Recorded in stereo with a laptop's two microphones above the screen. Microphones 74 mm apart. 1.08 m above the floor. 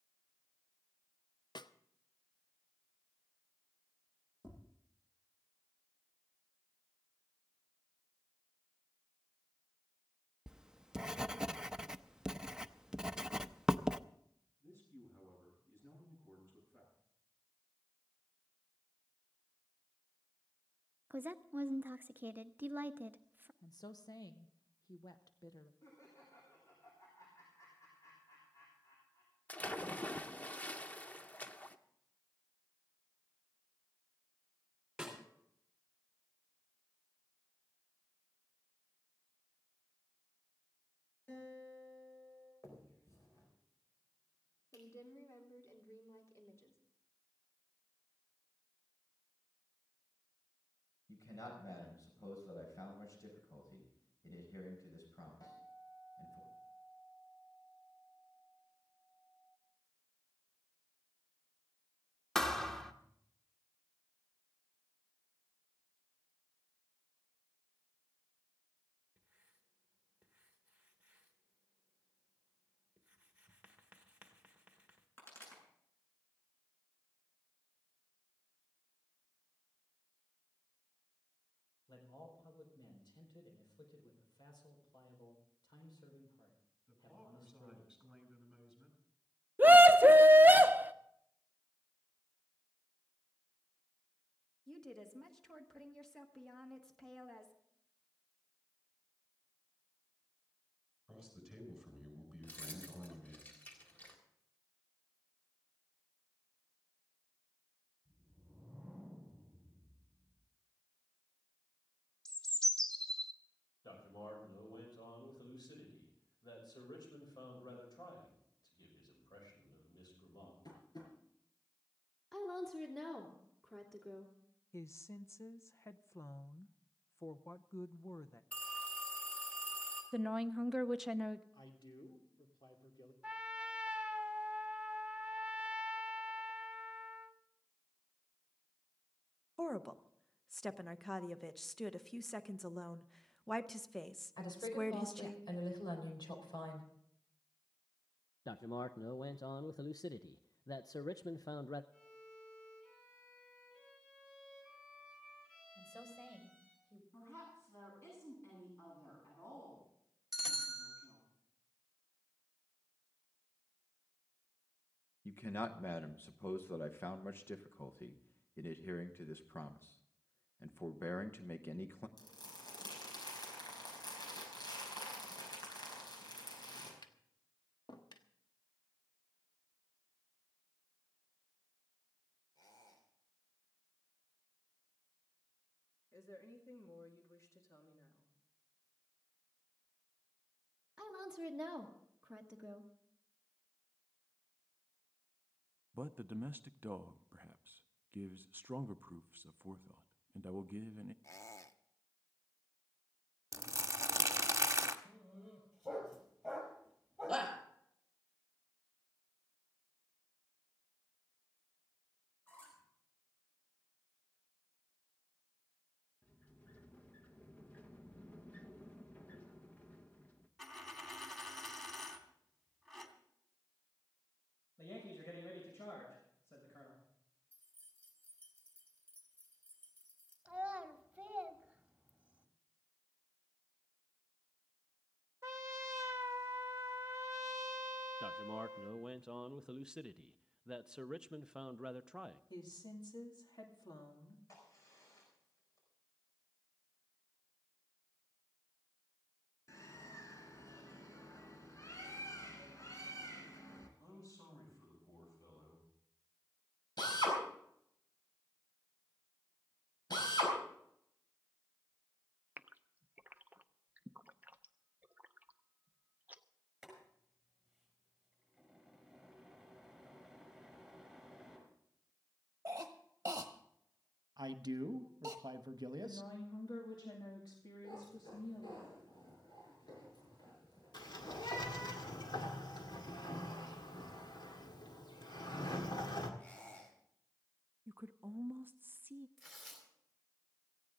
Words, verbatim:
This view, however, is not in accordance with fact. Cosette was intoxicated, delighted. And so saying, he wept bitterly. From dim remembered and dreamlike images. You cannot, madam, suppose that I found much difficulty in adhering to this promise. And for Let all public men tempted and afflicted with a facile, pliable, time-serving heart. The pauper side exclaimed in amazement. You did as much toward putting yourself beyond its pale as... Across the table from you will be a grand army base. Doctor Martineau went on with lucidity that Sir Richmond found rather trying to give his impression of Miss Grammont. I'll answer it now, cried the girl. His senses had flown. For what good were they? The gnawing hunger which I know... I do, replied Virgil. Horrible. Stepan Arkadyevitch stood a few seconds alone, wiped his face, and squared his chin. And a little onion chopped fine. Doctor Martineau went on with a lucidity that Sir Richmond found rather... And so saying, he... Perhaps there isn't any other at all. You cannot, madam, suppose that I found much difficulty in adhering to this promise, and forbearing to make any claim... Is there anything more you'd wish to tell me now? I'll answer it now, cried the girl. But the domestic dog, perhaps, gives stronger proofs of forethought, and I will give an... The Yankees are getting ready to charge, said the colonel. I want a pig. Doctor Martineau went on with a lucidity that Sir Richmond found rather trying. His senses had flown. I'm sorry for the poor fellow. I do, replied Virgilius. The gnawing hunger which I now experience this meal. You could almost see.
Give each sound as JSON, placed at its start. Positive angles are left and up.
{"t": 1.6, "sound": "a snare drum", "side_deg": 75, "distance_m": 0.6}
{"t": 4.4, "sound": "tapping", "side_deg": 45, "distance_m": 8.5}
{"t": 10.5, "sound": "writing", "side_deg": -10, "distance_m": 0.6}
{"t": 14.6, "sound": "a man speaking", "side_deg": 35, "distance_m": 9.0}
{"t": 21.1, "sound": "a woman speaking", "side_deg": -25, "distance_m": 0.5}
{"t": 23.6, "sound": "a woman speaking", "side_deg": 60, "distance_m": 0.9}
{"t": 25.8, "sound": "laughter", "side_deg": 50, "distance_m": 3.5}
{"t": 29.5, "sound": "a splash", "side_deg": 20, "distance_m": 0.7}
{"t": 35.0, "sound": "a snare drum", "side_deg": -10, "distance_m": 3.5}
{"t": 41.3, "sound": "a guitar", "side_deg": 20, "distance_m": 6.5}
{"t": 42.6, "sound": "a finger snap", "side_deg": 45, "distance_m": 4.0}
{"t": 44.7, "sound": "a woman speaking", "side_deg": 40, "distance_m": 3.5}
{"t": 51.1, "sound": "a man speaking", "side_deg": 50, "distance_m": 4.5}
{"t": 55.4, "sound": "a guitar", "side_deg": 60, "distance_m": 5.0}
{"t": 62.4, "sound": "a thud", "side_deg": 5, "distance_m": 0.9}
{"t": 69.2, "sound": "writing", "side_deg": -20, "distance_m": 1.4}
{"t": 75.2, "sound": "a pop", "side_deg": 30, "distance_m": 8.0}
{"t": 81.9, "sound": "a man speaking", "side_deg": 80, "distance_m": 4.5}
{"t": 86.9, "sound": "a man speaking", "side_deg": -5, "distance_m": 7.0}
{"t": 89.6, "sound": "a scream", "side_deg": -25, "distance_m": 0.9}
{"t": 94.7, "sound": "a woman speaking", "side_deg": 5, "distance_m": 1.3}
{"t": 101.1, "sound": "a man speaking", "side_deg": 0, "distance_m": 4.5}
{"t": 102.4, "sound": "keys jangling", "side_deg": 25, "distance_m": 1.7}
{"t": 108.0, "sound": "a whoosh", "side_deg": -5, "distance_m": 3.5}
{"t": 112.2, "sound": "a bird", "side_deg": 10, "distance_m": 0.8}
{"t": 113.8, "sound": "a man speaking", "side_deg": 70, "distance_m": 6.0}
{"t": 120.7, "sound": "tapping", "side_deg": 70, "distance_m": 6.0}
{"t": 122.3, "sound": "a woman speaking", "side_deg": 5, "distance_m": 2.5}
{"t": 124.7, "sound": "a woman speaking", "side_deg": 40, "distance_m": 0.6}
{"t": 128.5, "sound": "a phone ringing", "side_deg": 20, "distance_m": 3.0}
{"t": 130.1, "sound": "a woman speaking", "side_deg": -5, "distance_m": 0.7}
{"t": 131.5, "sound": "a man speaking", "side_deg": 80, "distance_m": 2.5}
{"t": 133.2, "sound": "a trumpet", "side_deg": -15, "distance_m": 0.9}
{"t": 139.6, "sound": "a woman speaking", "side_deg": 5, "distance_m": 0.6}
{"t": 144.4, "sound": "a woman speaking", "side_deg": 85, "distance_m": 4.0}
{"t": 148.4, "sound": "a man speaking", "side_deg": 60, "distance_m": 0.5}
{"t": 151.9, "sound": "a violin", "side_deg": 10, "distance_m": 7.0}
{"t": 155.8, "sound": "a woman speaking", "side_deg": 5, "distance_m": 5.5}
{"t": 157.1, "sound": "a woman speaking", "side_deg": 40, "distance_m": 9.0}
{"t": 160.3, "sound": "a bell", "side_deg": -5, "distance_m": 1.6}
{"t": 165.2, "sound": "a man speaking", "side_deg": 35, "distance_m": 0.9}
{"t": 172.2, "sound": "crumpling", "side_deg": 70, "distance_m": 5.5}
{"t": 177.0, "sound": "tapping", "side_deg": 80, "distance_m": 1.0}
{"t": 182.6, "sound": "a squeak", "side_deg": 65, "distance_m": 2.5}
{"t": 186.1, "sound": "a woman speaking", "side_deg": 45, "distance_m": 2.0}
{"t": 191.0, "sound": "a woman speaking", "side_deg": -10, "distance_m": 1.0}
{"t": 195.9, "sound": "a man speaking", "side_deg": -25, "distance_m": 0.5}
{"t": 201.2, "sound": "a squeak", "side_deg": 45, "distance_m": 0.6}
{"t": 203.5, "sound": "crumpling", "side_deg": -45, "distance_m": 1.2}
{"t": 205.1, "sound": "a dog barking", "side_deg": 0, "distance_m": 5.5}
{"t": 207.3, "sound": "a shout", "side_deg": -10, "distance_m": 6.0}
{"t": 212.5, "sound": "a squeak", "side_deg": 20, "distance_m": 3.5}
{"t": 216.2, "sound": "a sliding door", "side_deg": 25, "distance_m": 1.1}
{"t": 220.6, "sound": "a dropped coin", "side_deg": 5, "distance_m": 3.0}
{"t": 224.8, "sound": "a man speaking", "side_deg": 35, "distance_m": 6.0}
{"t": 227.5, "sound": "keys jangling", "side_deg": 20, "distance_m": 4.5}
{"t": 230.4, "sound": "a child speaking", "side_deg": -20, "distance_m": 2.0}
{"t": 235.4, "sound": "a trumpet", "side_deg": -40, "distance_m": 1.0}
{"t": 238.2, "sound": "a man speaking", "side_deg": -10, "distance_m": 0.6}
{"t": 242.5, "sound": "a woman speaking", "side_deg": 75, "distance_m": 2.5}
{"t": 244.5, "sound": "a crack", "side_deg": 50, "distance_m": 4.5}
{"t": 249.7, "sound": "a bird", "side_deg": 45, "distance_m": 2.5}
{"t": 254.0, "sound": "a man speaking", "side_deg": 55, "distance_m": 8.5}
{"t": 257.0, "sound": "a drill", "side_deg": 75, "distance_m": 4.5}
{"t": 262.6, "sound": "a gasp", "side_deg": -25, "distance_m": 0.6}
{"t": 266.8, "sound": "boiling", "side_deg": -5, "distance_m": 6.0}
{"t": 272.6, "sound": "a cough", "side_deg": -35, "distance_m": 1.3}
{"t": 274.4, "sound": "a man speaking", "side_deg": -70, "distance_m": 0.9}
{"t": 276.0, "sound": "a woman speaking", "side_deg": 75, "distance_m": 2.5}
{"t": 277.8, "sound": "a cat meowing", "side_deg": 85, "distance_m": 9.5}
{"t": 280.9, "sound": "a sliding door", "side_deg": 80, "distance_m": 1.8}
{"t": 286.4, "sound": "a squeak", "side_deg": 20, "distance_m": 6.0}
{"t": 287.9, "sound": "a woman speaking", "side_deg": -25, "distance_m": 0.6}
{"t": 289.4, "sound": "tearing paper", "side_deg": 0, "distance_m": 3.5}